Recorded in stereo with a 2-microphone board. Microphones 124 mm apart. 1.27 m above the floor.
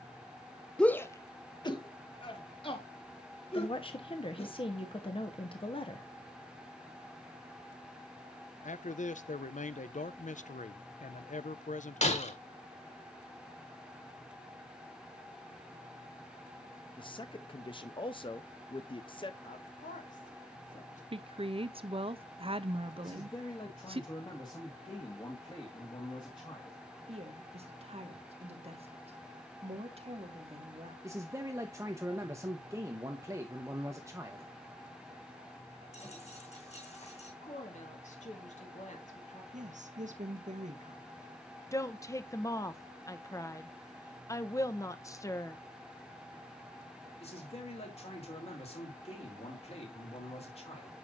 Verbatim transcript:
And what should hinder his seeing you put the note into the letter? After this, there remained a dark mystery and an ever-present horror. The second condition also, with the exception of It creates wealth admirably. This is very like trying she to remember some game one played when one was a child. Fear is a tyrant in the desert, more terrible than war. This is very like trying to remember some game one played when one was a child. Cornell exchanged a glance with George. Yes, he has been very kind. Don't take them off, I cried. I will not stir. This is very like trying to remember some game one played when one was a child.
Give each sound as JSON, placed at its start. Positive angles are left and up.
{"t": 0.8, "sound": "a shout", "side_deg": 5, "distance_m": 0.5}
{"t": 3.5, "sound": "a woman speaking", "side_deg": 45, "distance_m": 1.0}
{"t": 8.6, "sound": "a man speaking", "side_deg": 85, "distance_m": 0.5}
{"t": 12.0, "sound": "breaking glass", "side_deg": 65, "distance_m": 1.6}
{"t": 17.0, "sound": "a man speaking", "side_deg": 40, "distance_m": 0.6}
{"t": 19.4, "sound": "a woman speaking", "side_deg": 85, "distance_m": 2.5}
{"t": 21.1, "sound": "a woman speaking", "side_deg": -50, "distance_m": 0.5}
{"t": 23.0, "sound": "a man speaking", "side_deg": 35, "distance_m": 1.7}
{"t": 27.1, "sound": "a woman speaking", "side_deg": -55, "distance_m": 1.9}
{"t": 31.0, "sound": "a man speaking", "side_deg": -25, "distance_m": 0.9}
{"t": 35.9, "sound": "a dropped coin", "side_deg": 60, "distance_m": 5.0}
{"t": 37.4, "sound": "a woman speaking", "side_deg": 75, "distance_m": 1.7}
{"t": 39.5, "sound": "a woman speaking", "side_deg": -80, "distance_m": 1.3}
{"t": 41.7, "sound": "a woman speaking", "side_deg": 25, "distance_m": 0.8}
{"t": 47.2, "sound": "a man speaking", "side_deg": 55, "distance_m": 3.0}